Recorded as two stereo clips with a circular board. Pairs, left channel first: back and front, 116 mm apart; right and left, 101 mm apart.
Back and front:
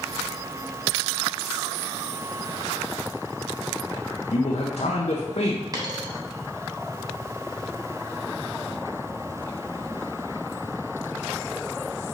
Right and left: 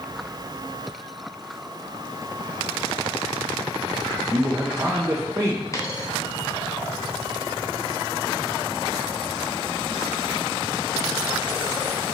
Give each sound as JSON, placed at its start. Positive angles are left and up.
{"t": 4.3, "sound": "a man speaking", "azimuth_deg": 160, "distance_m": 0.9}
{"t": 5.7, "sound": "a dropped coin", "azimuth_deg": -45, "distance_m": 1.0}